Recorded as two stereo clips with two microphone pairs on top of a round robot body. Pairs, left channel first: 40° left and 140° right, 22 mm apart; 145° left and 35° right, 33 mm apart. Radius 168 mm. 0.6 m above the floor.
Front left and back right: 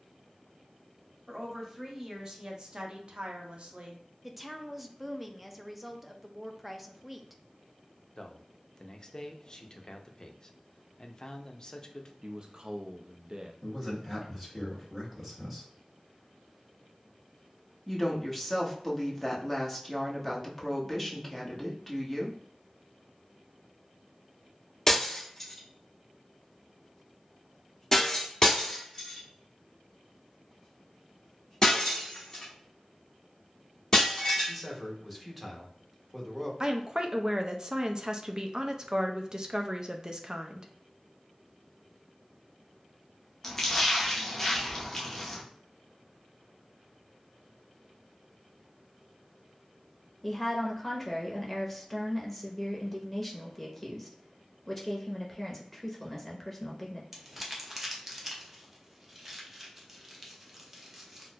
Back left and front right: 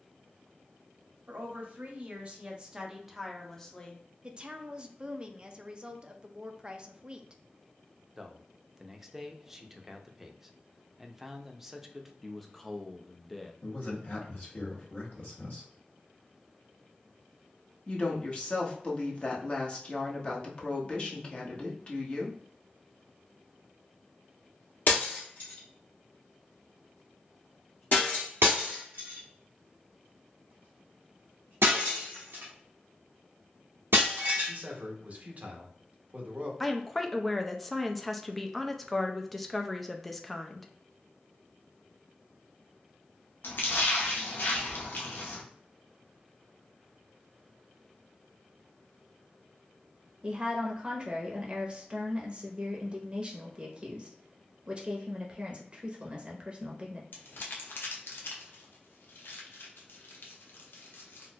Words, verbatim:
For over three years he had studied tirelessly. The town was booming as a result of the war price of wheat. Though, the next day she took out the pigs, and found them such good... He was cold and dead. It was an atmosphere of recklessness. You don't yourself believe that last yarn about the Prohibition candidate, do you? This effort was futile, for the Royal... I am quite aware that science has to be on its guard with discoveries of this kind. He had, on the contrary, an air of stern and severe indignation with the accused, which gave him an appearance of truthfulness and personal dignity.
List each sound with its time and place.
1.3 s a woman speaking: 70° right, 1.4 m; by 4.0 s 150° right, 0.8 m
4.2 s a woman speaking: 55° right, 0.7 m
8.2 s a man speaking: 30° left, 0.8 m
12.2 s a man speaking: 120° right, 0.6 m
13.6 s a man speaking: 140° left, 1.7 m
17.9 s a woman speaking: 115° left, 1.3 m
24.9 s breaking glass: 115° left, 1.2 m
28.4 s breaking glass: 40° right, 0.7 m
34.5 s a man speaking: 55° right, 1.2 m
36.6 s a woman speaking: 120° right, 0.7 m
43.4 s a splash: 120° left, 0.6 m
50.2 s a woman speaking: 30° right, 1.3 m
57.1 s crumpling: 140° left, 0.8 m